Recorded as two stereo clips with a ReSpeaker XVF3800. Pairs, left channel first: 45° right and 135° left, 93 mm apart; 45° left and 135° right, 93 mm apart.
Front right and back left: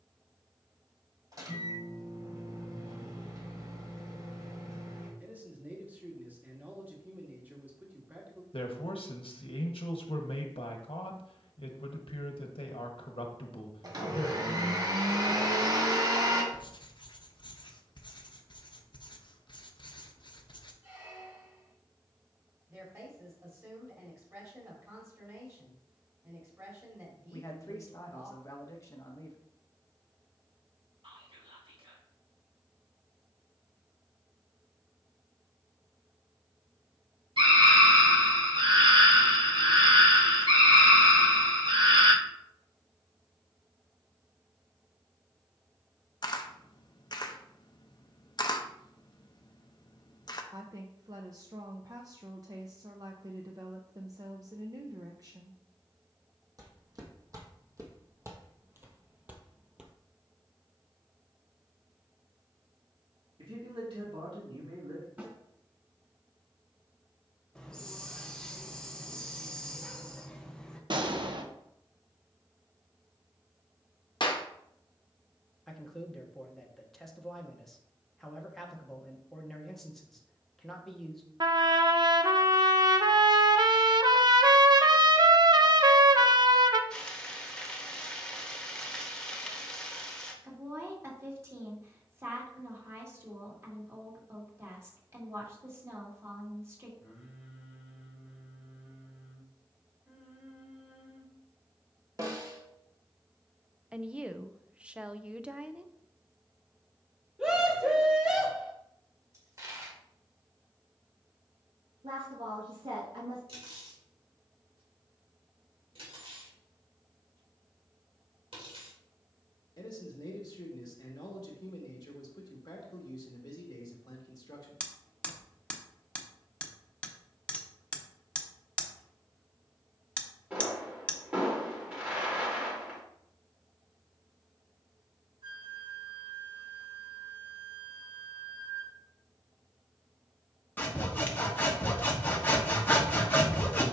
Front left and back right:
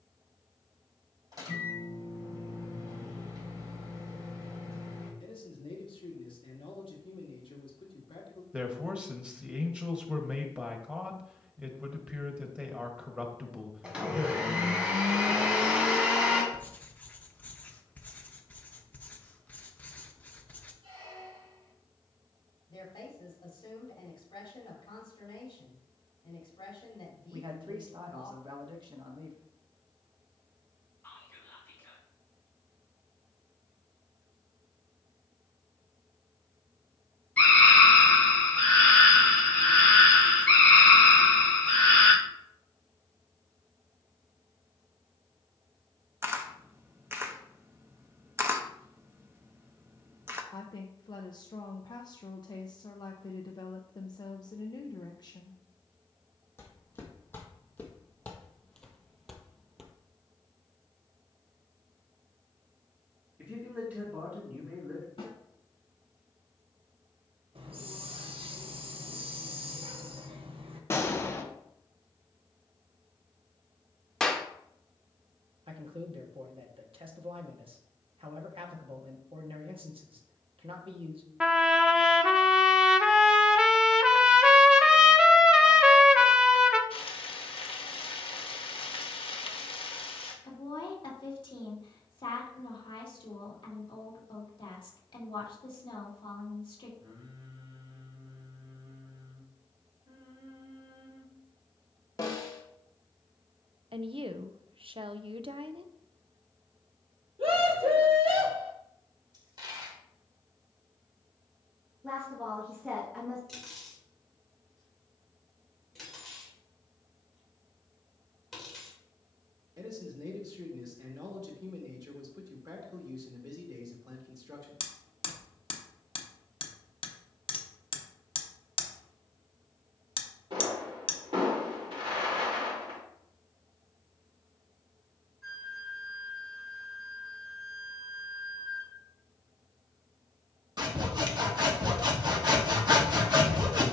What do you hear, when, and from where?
1.3 s a microwave: straight behind, 4 m
5.2 s a man speaking: 65° left, 1.5 m
8.5 s a man speaking: 55° right, 1.2 m
13.8 s a blender: 150° left, 1.7 m
16.5 s writing: 25° right, 0.7 m
20.8 s a squeak: 160° right, 4 m
22.7 s a woman speaking: 75° left, 3.5 m
27.3 s a man speaking: 100° right, 1.5 m
31.0 s whispering: 110° left, 2 m
37.4 s a scream: 120° left, 4 m
46.2 s a camera shutter: 75° right, 0.8 m
50.5 s a woman speaking: 85° left, 0.6 m
56.6 s footsteps: 100° left, 2 m; by 59.9 s straight behind, 1.3 m
63.4 s a man speaking: 155° left, 2.5 m
65.2 s a snare drum: 65° left, 3 m
67.5 s a hiss: 125° right, 0.9 m
70.9 s a gunshot: 105° left, 0.8 m
74.2 s a clap: 40° right, 0.9 m
75.7 s a man speaking: 130° right, 1.3 m
81.4 s a trumpet: 145° left, 0.6 m
86.9 s frying: 35° left, 1.1 m
90.4 s a woman speaking: 75° left, 2.5 m
97.0 s singing: 140° right, 3.5 m
102.2 s a snare drum: 90° left, 1.5 m
103.9 s a woman speaking: 150° right, 0.5 m
107.4 s a scream: 145° right, 1.7 m
109.3 s a dropped coin: 170° right, 2 m
112.0 s a woman speaking: 145° left, 1.9 m
113.5 s cutlery clinking: 130° left, 3 m
119.8 s a man speaking: 90° right, 1.9 m
124.8 s hammering: 30° left, 0.8 m
130.5 s a pop: 150° right, 3.5 m
135.4 s a flute: 135° left, 3 m
140.8 s sawing: 110° right, 1.2 m